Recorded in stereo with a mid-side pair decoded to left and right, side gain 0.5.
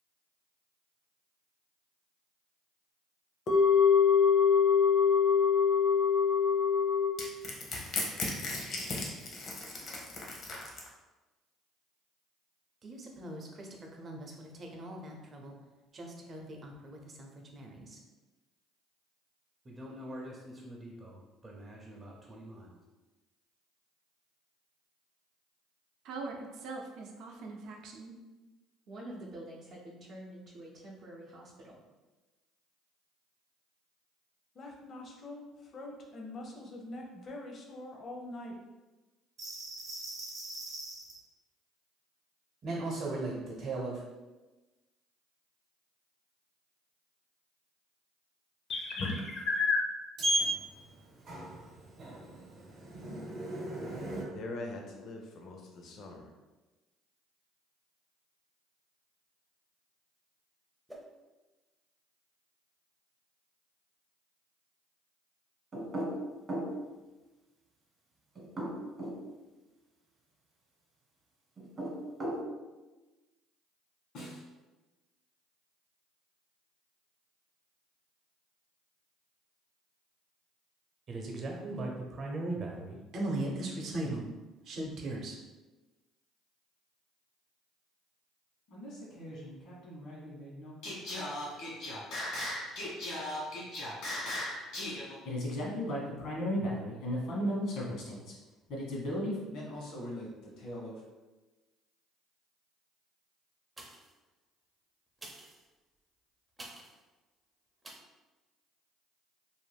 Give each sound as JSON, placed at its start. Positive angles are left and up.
{"t": 3.5, "sound": "a bell", "azimuth_deg": 50, "distance_m": 0.6}
{"t": 7.2, "sound": "crushing", "azimuth_deg": 55, "distance_m": 0.7}
{"t": 12.8, "sound": "a woman speaking", "azimuth_deg": -40, "distance_m": 0.6}
{"t": 19.6, "sound": "a man speaking", "azimuth_deg": -30, "distance_m": 0.6}
{"t": 26.1, "sound": "a woman speaking", "azimuth_deg": -70, "distance_m": 0.5}
{"t": 28.9, "sound": "a woman speaking", "azimuth_deg": -60, "distance_m": 0.6}
{"t": 34.5, "sound": "a woman speaking", "azimuth_deg": 50, "distance_m": 0.6}
{"t": 39.4, "sound": "a bell", "azimuth_deg": -65, "distance_m": 0.8}
{"t": 42.6, "sound": "a man speaking", "azimuth_deg": -45, "distance_m": 0.8}
{"t": 48.7, "sound": "a bird", "azimuth_deg": 60, "distance_m": 0.6}
{"t": 50.2, "sound": "a sliding door", "azimuth_deg": -55, "distance_m": 0.8}
{"t": 54.3, "sound": "a man speaking", "azimuth_deg": 55, "distance_m": 0.6}
{"t": 60.9, "sound": "a whoosh", "azimuth_deg": -5, "distance_m": 0.5}
{"t": 65.7, "sound": "knocking", "azimuth_deg": -40, "distance_m": 1.0}
{"t": 74.2, "sound": "a snare drum", "azimuth_deg": 70, "distance_m": 1.1}
{"t": 81.1, "sound": "a man speaking", "azimuth_deg": -45, "distance_m": 0.8}
{"t": 83.1, "sound": "a man speaking", "azimuth_deg": -60, "distance_m": 0.7}
{"t": 88.7, "sound": "a woman speaking", "azimuth_deg": 70, "distance_m": 1.0}
{"t": 90.8, "sound": "singing", "azimuth_deg": 70, "distance_m": 1.1}
{"t": 95.2, "sound": "a man speaking", "azimuth_deg": 70, "distance_m": 1.0}
{"t": 99.5, "sound": "a man speaking", "azimuth_deg": 70, "distance_m": 0.8}
{"t": 103.8, "sound": "a pop", "azimuth_deg": -20, "distance_m": 0.6}